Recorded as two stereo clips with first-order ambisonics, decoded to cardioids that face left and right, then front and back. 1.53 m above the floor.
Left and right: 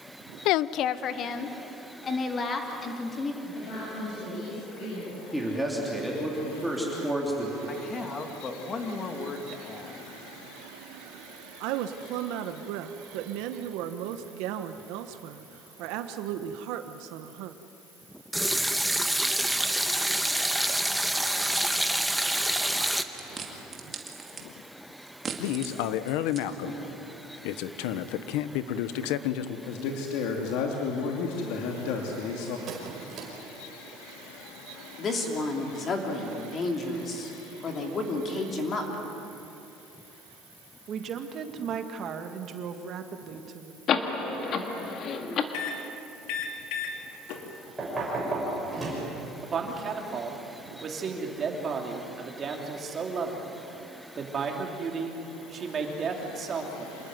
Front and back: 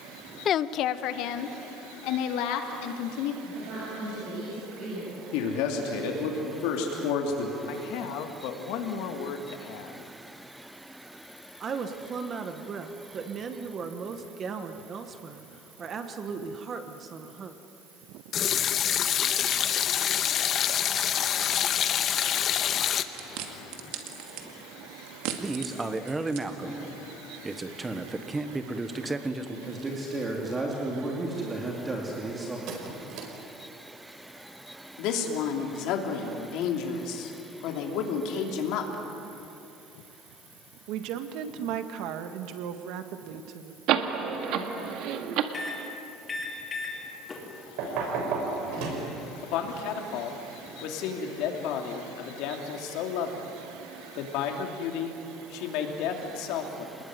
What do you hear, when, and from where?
0.5 s a woman speaking: 60° left, 0.5 m; by 3.3 s 20° left, 3 m
3.4 s a woman speaking: 125° left, 10 m
5.3 s a man speaking: straight ahead, 3 m
7.7 s a man speaking: 25° left, 2.5 m
11.6 s a woman speaking: 115° right, 1.3 m
18.3 s a running tap: straight ahead, 0.8 m
23.1 s chewing: 160° right, 2.5 m
25.4 s a man speaking: 95° left, 1.2 m
29.7 s a man speaking: 100° left, 2.5 m
32.7 s a squeak: 145° right, 5 m
35.0 s a woman speaking: 30° left, 3 m
40.9 s a woman speaking: 145° right, 1.8 m
43.9 s a door slam: 145° left, 1.8 m
45.5 s a microwave: 70° left, 3 m
47.8 s knocking: 170° right, 7 m
49.4 s a man speaking: 25° right, 3 m